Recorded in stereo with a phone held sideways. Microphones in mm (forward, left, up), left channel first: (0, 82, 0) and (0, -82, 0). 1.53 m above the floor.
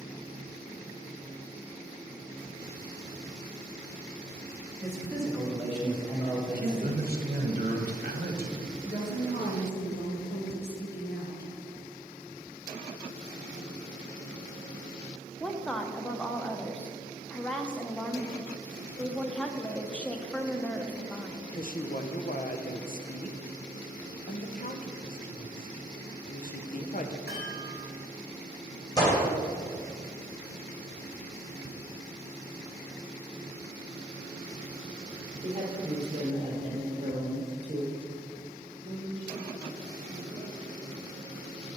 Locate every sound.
4.8 s a man speaking: 10° left (ahead or behind), 3 m; by 7.5 s 45° left (ahead or behind), 4.5 m
6.5 s a man speaking: 65° right (ahead or behind), 1.4 m
8.8 s a woman speaking: 90° left, 1.8 m
15.4 s a woman speaking: 10° left (ahead or behind), 1.0 m
21.6 s a woman speaking: 60° left (ahead or behind), 0.8 m
27.3 s a chime: 75° left (ahead or behind), 2.5 m
29.0 s a gunshot: 25° left (ahead or behind), 2.5 m
35.4 s a woman speaking: 45° right (ahead or behind), 1.9 m
38.8 s a woman speaking: 35° left (ahead or behind), 3 m